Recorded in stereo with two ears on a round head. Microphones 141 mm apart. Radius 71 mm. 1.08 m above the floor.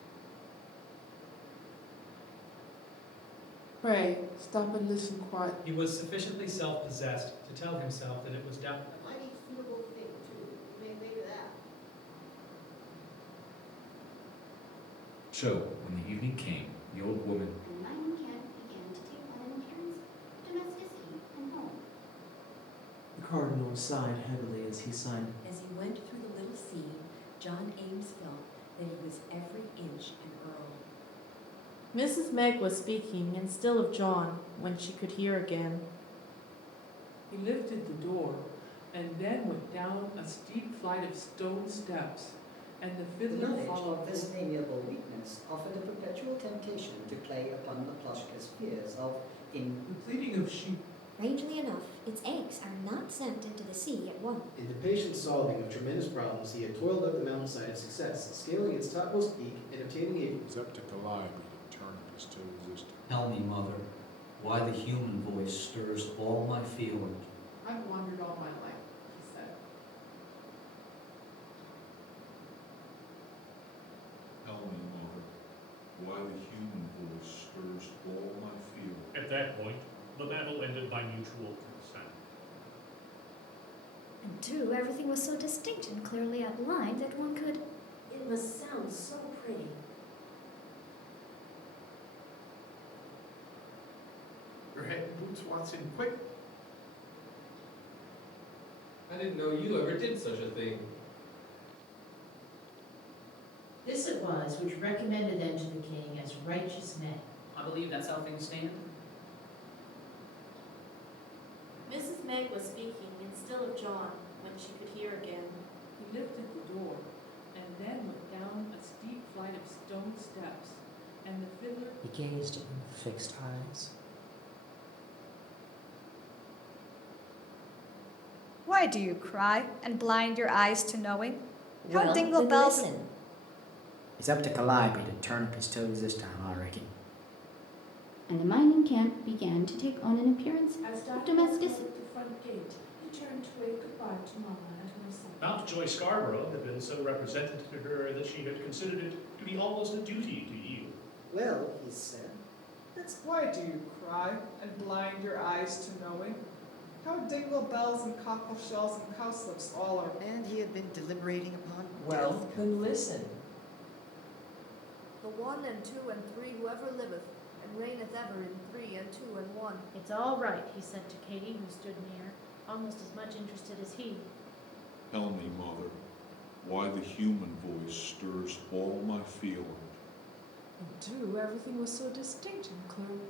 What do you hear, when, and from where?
3.8 s a woman speaking: 30° left (ahead or behind), 1.1 m
5.6 s a man speaking: 55° left (ahead or behind), 2.5 m
8.8 s a man speaking: 85° left, 4 m
15.3 s a man speaking: 60° left (ahead or behind), 1.8 m
17.6 s a woman speaking: 60° left (ahead or behind), 4 m
23.2 s a woman speaking: 55° left (ahead or behind), 1.6 m
25.4 s a woman speaking: 85° left, 1.5 m
31.9 s a woman speaking: 30° left (ahead or behind), 0.6 m
37.3 s a woman speaking: 60° left (ahead or behind), 2 m
43.3 s a man speaking: 50° right (ahead or behind), 1.9 m
49.9 s a woman speaking: 45° left (ahead or behind), 2.5 m
51.2 s a woman speaking: 35° right (ahead or behind), 1.2 m
54.6 s a man speaking: 80° left, 2.5 m
60.5 s a man speaking: 35° right (ahead or behind), 0.8 m
63.1 s a man speaking: 50° left (ahead or behind), 3 m
67.6 s a woman speaking: 85° left, 3.5 m
74.4 s a man speaking: 75° left (ahead or behind), 4 m
79.1 s a man speaking: 70° right (ahead or behind), 2.0 m
84.2 s a woman speaking: 50° left (ahead or behind), 0.9 m
88.1 s a woman speaking: 80° left, 3.5 m
94.8 s a man speaking: 85° left, 2 m
99.1 s a man speaking: 65° left (ahead or behind), 4 m
103.8 s a woman speaking: 60° left (ahead or behind), 3.5 m
107.5 s a man speaking: 55° left (ahead or behind), 3 m
111.9 s a woman speaking: 45° right (ahead or behind), 2.5 m
116.0 s a woman speaking: 60° left (ahead or behind), 1.4 m
122.0 s a woman speaking: 30° right (ahead or behind), 0.8 m
128.7 s a woman speaking: 5° left (ahead or behind), 0.6 m
131.8 s a woman speaking: 40° right (ahead or behind), 0.9 m
134.2 s a man speaking: 15° right (ahead or behind), 1.0 m
138.3 s a woman speaking: 30° left (ahead or behind), 0.5 m
140.8 s a woman speaking: 45° left (ahead or behind), 2.5 m
145.4 s a man speaking: 70° left (ahead or behind), 2.5 m
151.3 s a man speaking: 55° right (ahead or behind), 2 m
153.2 s a woman speaking: 40° left (ahead or behind), 1.3 m
160.2 s a man speaking: 75° left (ahead or behind), 0.7 m
161.9 s a woman speaking: 30° left (ahead or behind), 1.4 m
165.2 s a woman speaking: 25° right (ahead or behind), 0.7 m
169.9 s a woman speaking: centre (ahead or behind), 0.7 m
175.1 s a man speaking: 45° left (ahead or behind), 1.0 m
180.8 s a woman speaking: 25° right (ahead or behind), 0.6 m